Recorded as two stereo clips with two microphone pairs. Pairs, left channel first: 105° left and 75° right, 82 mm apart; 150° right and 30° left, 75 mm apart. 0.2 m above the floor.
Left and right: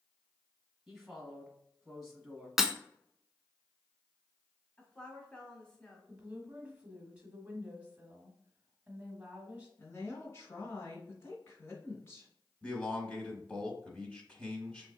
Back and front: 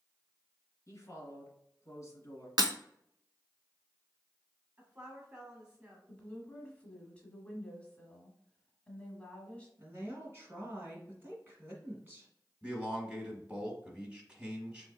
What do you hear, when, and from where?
0.9 s a woman speaking: 165° right, 1.5 m
2.6 s breaking glass: 10° left, 0.5 m
4.8 s a woman speaking: 70° left, 1.1 m
6.1 s a woman speaking: 110° right, 1.0 m
9.8 s a woman speaking: 75° left, 1.6 m
12.6 s a man speaking: 65° left, 1.0 m